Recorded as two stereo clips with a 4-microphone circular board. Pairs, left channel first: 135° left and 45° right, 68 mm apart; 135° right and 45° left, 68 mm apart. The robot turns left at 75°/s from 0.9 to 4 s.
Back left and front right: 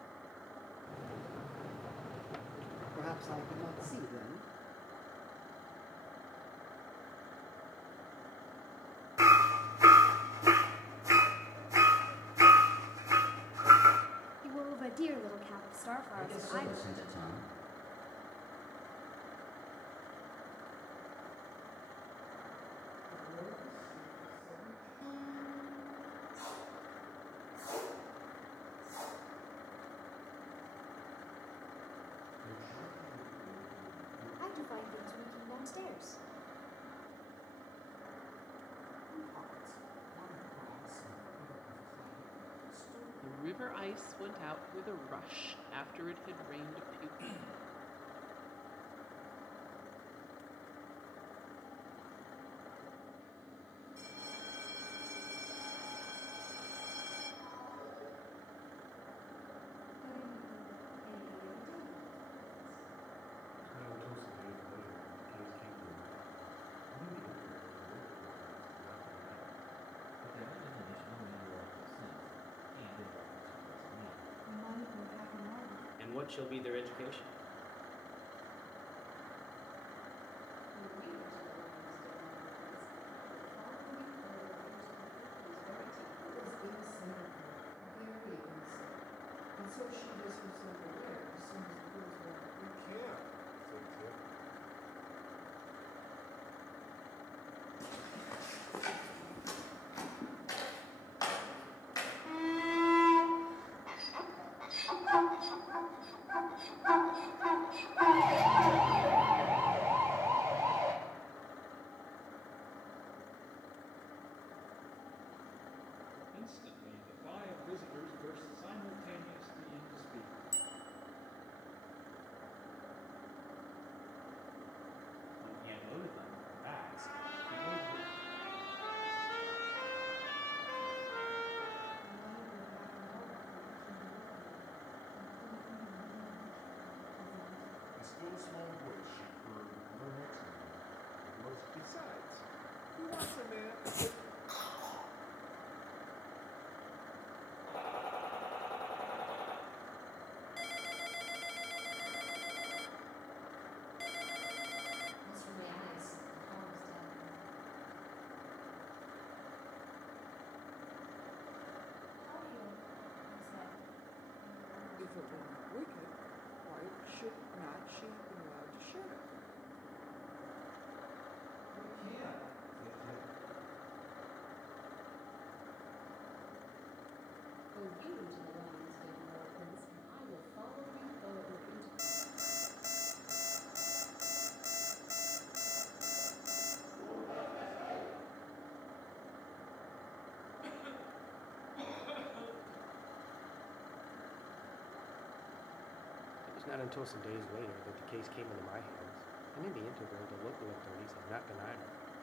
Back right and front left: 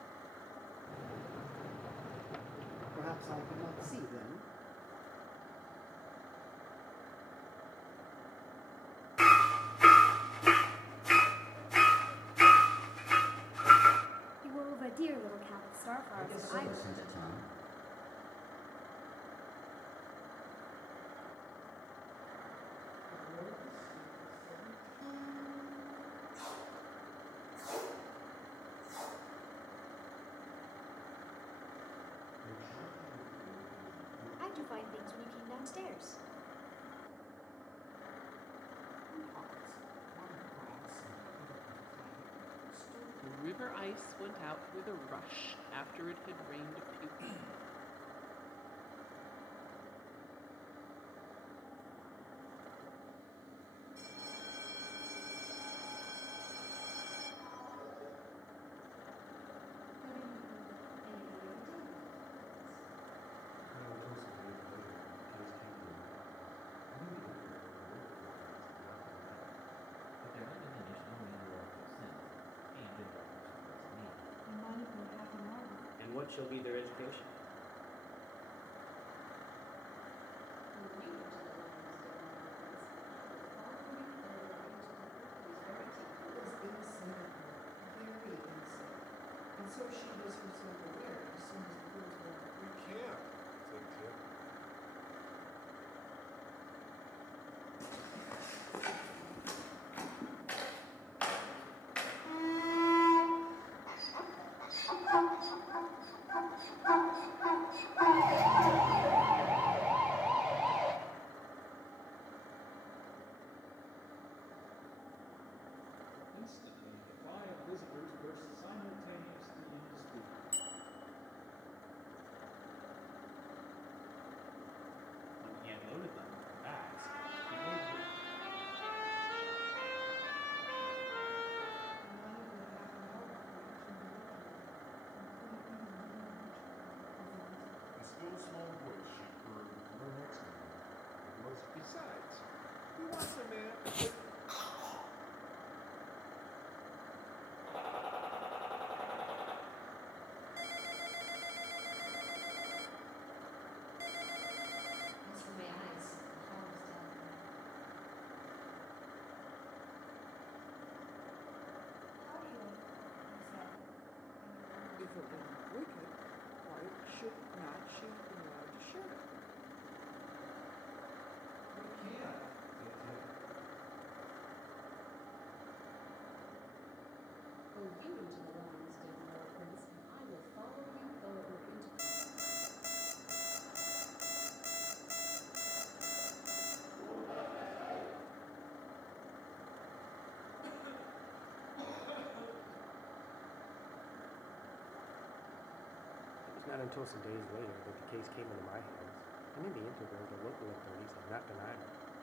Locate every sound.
3.0 s a man speaking: 55° left, 1.0 m; by 4.5 s 25° right, 1.0 m
9.2 s hammering: 50° right, 0.7 m
14.4 s a woman speaking: 25° left, 1.0 m
16.1 s a man speaking: straight behind, 8 m
23.1 s a woman speaking: 115° left, 5.5 m
25.0 s a guitar: 75° left, 3.5 m
26.3 s tape being pulled: 130° left, 9 m
32.4 s a man speaking: 100° left, 8 m
34.4 s a woman speaking: 125° left, 1.7 m
39.1 s a woman speaking: 25° right, 5 m
43.2 s a woman speaking: 95° right, 0.7 m
47.2 s throat clearing: 85° left, 2.0 m
54.0 s a bell: straight ahead, 1.1 m
57.4 s a ringtone: 140° left, 8 m
60.0 s a woman speaking: 125° left, 8 m
63.5 s a man speaking: 105° right, 5.5 m
70.2 s a man speaking: 75° right, 3 m
74.5 s a woman speaking: 80° right, 4 m
76.0 s a man speaking: 145° right, 1.5 m
80.7 s a woman speaking: 150° left, 9 m
86.2 s a woman speaking: 135° left, 8 m
92.5 s a man speaking: 130° left, 1.9 m
97.8 s footsteps: 175° left, 5 m; by 102.2 s 150° left, 5 m
102.3 s a shout: 125° right, 2.5 m
108.0 s a siren: 45° left, 2.5 m; by 110.9 s 40° right, 3 m
116.3 s a man speaking: 120° right, 6.5 m
120.5 s a bicycle bell: 75° right, 2.5 m
125.4 s a man speaking: 15° right, 3 m
127.0 s a trumpet: 105° left, 8.5 m
132.0 s a woman speaking: 135° left, 9.5 m
138.0 s a man speaking: 175° left, 3.5 m
139.9 s a man speaking: straight ahead, 3.5 m
141.7 s a woman speaking: 165° left, 1.3 m
143.1 s footsteps: 165° right, 0.9 m; by 144.2 s 140° left, 0.7 m
144.5 s a cough: 120° left, 5.5 m
147.7 s a gunshot: 130° left, 5.5 m
150.6 s a ringtone: 45° left, 0.8 m
155.2 s a woman speaking: 150° left, 9 m
162.2 s a woman speaking: 150° left, 4 m
165.0 s a woman speaking: 90° right, 1.0 m
171.7 s a man speaking: 120° left, 8 m
177.7 s a woman speaking: 5° left, 2.5 m
182.0 s an alarm clock: 10° right, 1.1 m
186.9 s a shout: 155° left, 7 m
190.6 s a cough: 150° right, 3.5 m
196.5 s a man speaking: 150° right, 0.8 m